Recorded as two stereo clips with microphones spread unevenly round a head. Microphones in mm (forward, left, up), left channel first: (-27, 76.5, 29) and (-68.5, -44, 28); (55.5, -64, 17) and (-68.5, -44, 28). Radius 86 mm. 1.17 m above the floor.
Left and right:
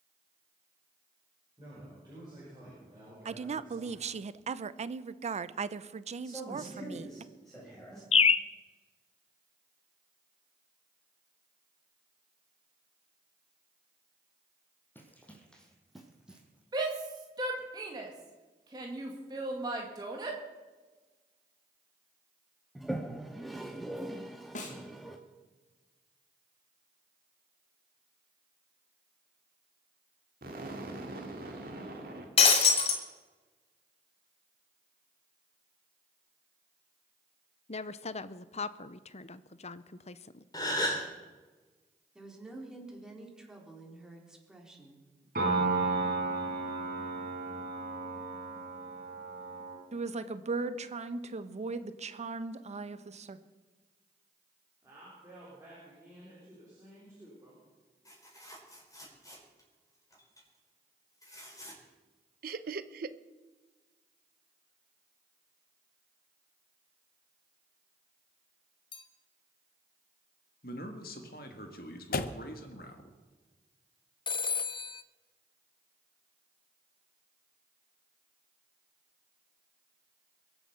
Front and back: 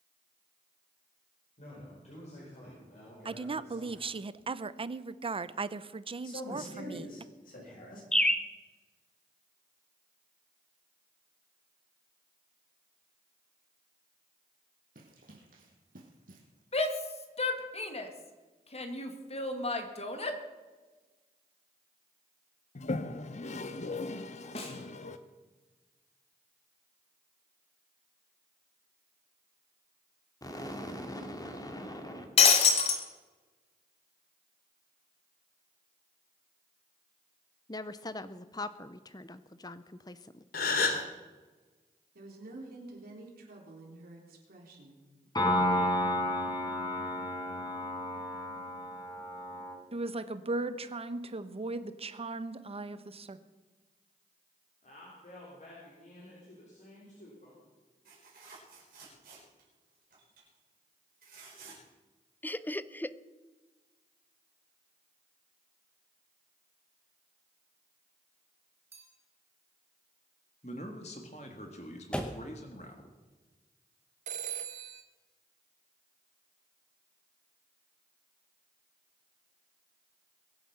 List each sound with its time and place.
1.6 s a man speaking: 40° right, 5 m
3.2 s a woman speaking: 140° right, 0.7 m
6.2 s a man speaking: 15° right, 8.5 m
8.1 s a bird: 70° left, 0.5 m
14.9 s running footsteps: 145° left, 3 m; by 16.6 s 170° left, 3 m
16.7 s a shout: 45° right, 2 m
22.8 s a toilet flushing: 15° right, 0.7 m
24.6 s a snare drum: 40° left, 1.8 m
30.4 s an explosion: 70° right, 1.9 m
32.4 s breaking glass: 35° left, 1.3 m
37.7 s a woman speaking: 45° left, 0.6 m
40.5 s a gasp: 5° left, 1.4 m
42.1 s a woman speaking: 165° left, 3.5 m
45.4 s a piano: 65° right, 3 m
49.9 s a woman speaking: 145° right, 1.1 m
54.8 s a woman speaking: 35° right, 4 m
58.0 s tearing paper: 135° left, 5 m
62.4 s laughter: 85° right, 0.7 m
68.9 s a bell: 100° left, 1.3 m
70.6 s a man speaking: 45° left, 1.6 m
72.1 s a door slam: 75° left, 0.7 m
74.3 s a phone ringing: 125° left, 0.5 m